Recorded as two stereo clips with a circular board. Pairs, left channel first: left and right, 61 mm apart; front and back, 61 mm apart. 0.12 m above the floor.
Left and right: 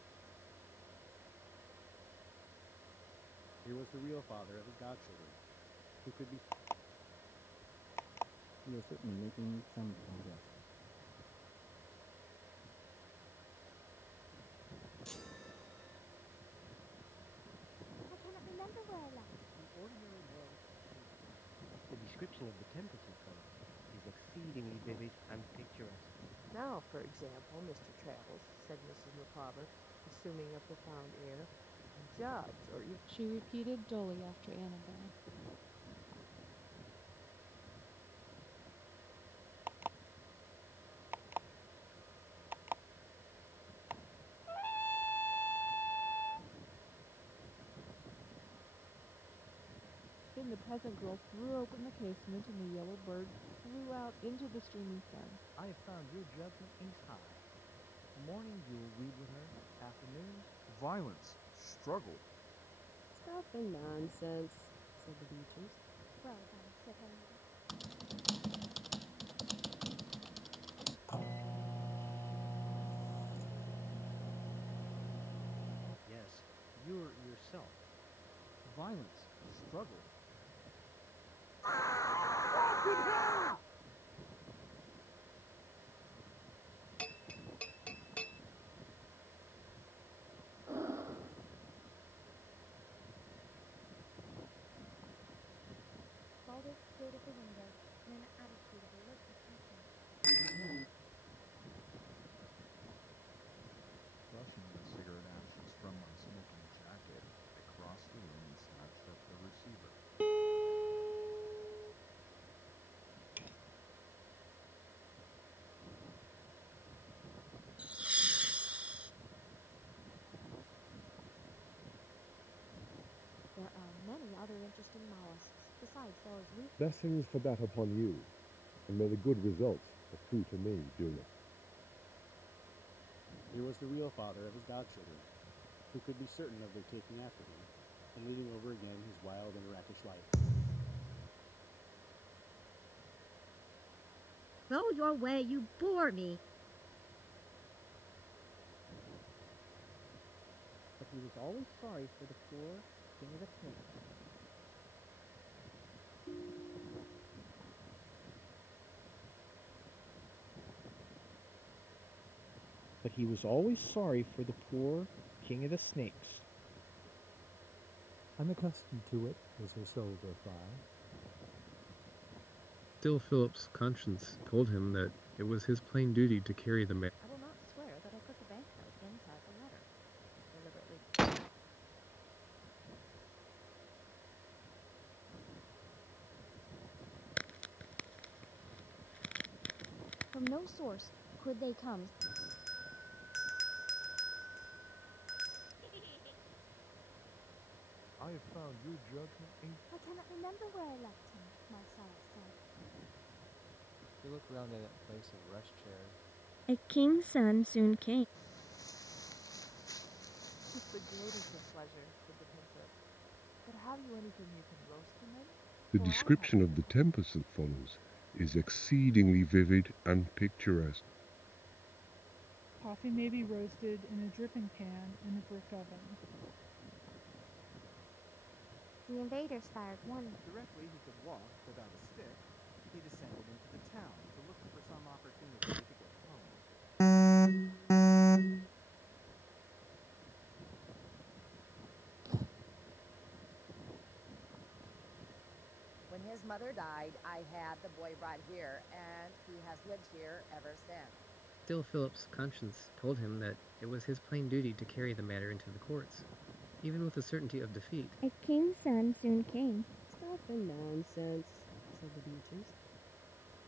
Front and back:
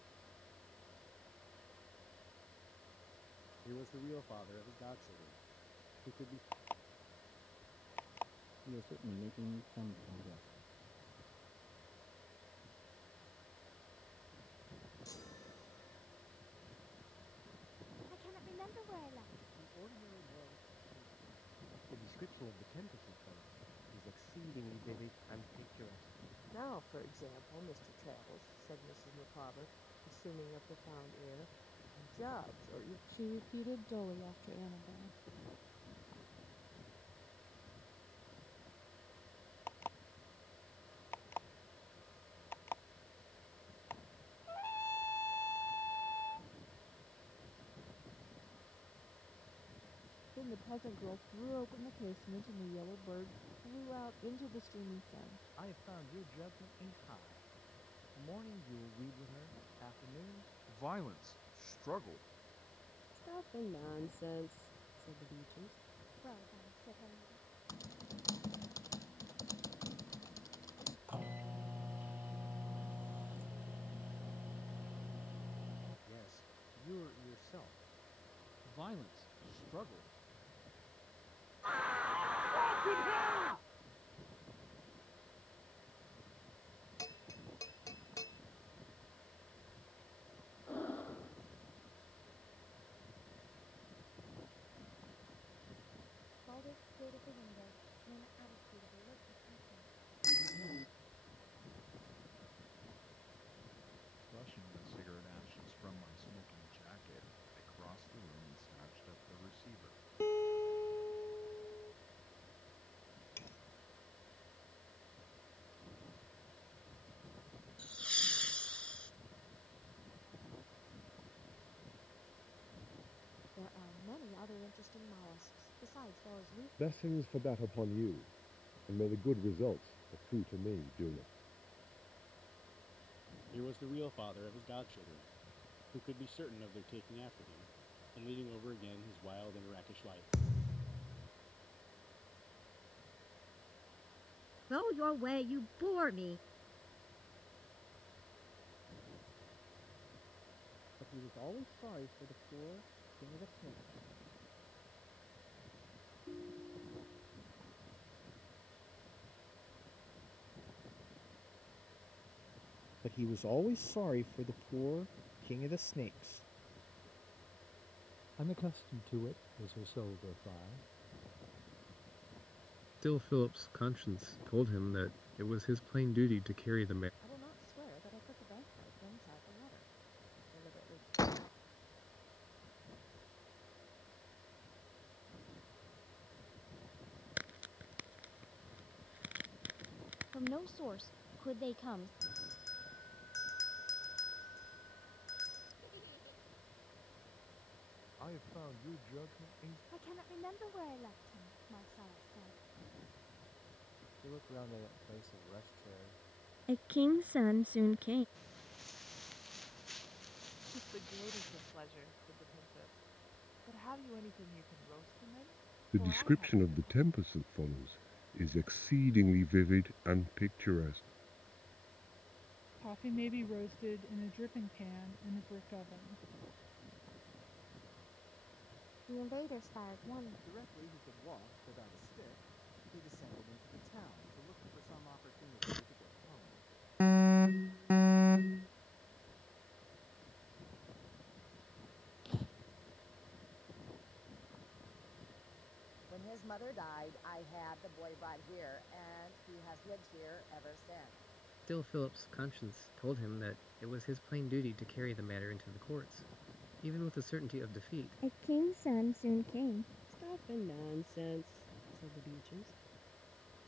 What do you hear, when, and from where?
3.6 s a man speaking: 30° left; by 6.4 s 5° left
6.5 s an alarm clock: 55° left
8.7 s a man speaking: 125° left
15.1 s a chime: 10° left
18.1 s a woman speaking: 100° left
19.6 s a man speaking: 45° left
21.9 s a man speaking: 25° left
26.5 s a woman speaking: 15° right
33.1 s a woman speaking: 15° right
39.7 s an alarm clock: 45° right
44.5 s a trumpet: 40° left
50.4 s a woman speaking: 25° left
55.6 s a man speaking: 50° left
60.7 s a man speaking: 80° left
63.1 s a woman speaking: 50° left
66.2 s a woman speaking: 50° left
67.7 s typing on a keyboard: straight ahead
71.1 s a microwave: 125° left
76.1 s a man speaking: 15° left
78.7 s a man speaking: 90° left
81.6 s a scream: 110° left
87.0 s a bell: 20° left
90.7 s breathing: 55° right
96.5 s a woman speaking: 10° left
100.2 s a bicycle bell: 25° left
104.3 s a man speaking: 85° left
110.2 s a guitar: 30° right
113.4 s cutlery clinking: 35° right
117.8 s laughter: 50° right
123.6 s a woman speaking: 40° left
126.8 s a man speaking: 60° left
133.5 s a man speaking: 75° left
140.3 s a thud: 100° left
144.7 s a woman speaking: 140° right
151.0 s a man speaking: 25° left
156.3 s a ringtone: 95° left
163.0 s a man speaking: 40° left
168.4 s a man speaking: 55° right
173.0 s a man speaking: 140° left
177.2 s a woman speaking: 20° left
181.1 s a gunshot: 5° right
187.4 s a crack: 140° left
190.3 s a woman speaking: 75° left
192.2 s a bell: 10° right
195.8 s a giggle: 35° left
198.2 s a man speaking: 45° left
199.9 s a woman speaking: 75° left
204.2 s a man speaking: 15° right
206.7 s a woman speaking: 140° left
208.3 s footsteps: 90° left
210.7 s a woman speaking: 80° left
215.9 s a man speaking: 150° left
222.8 s a woman speaking: 55° right
229.1 s a woman speaking: 10° left
230.5 s a man speaking: 10° left
235.6 s crumpling: 70° right
237.0 s an alarm: 120° left
242.2 s breathing: 85° right
246.1 s a woman speaking: 5° right
251.7 s a man speaking: 45° left
258.2 s a woman speaking: 35° left
260.1 s a woman speaking: 85° left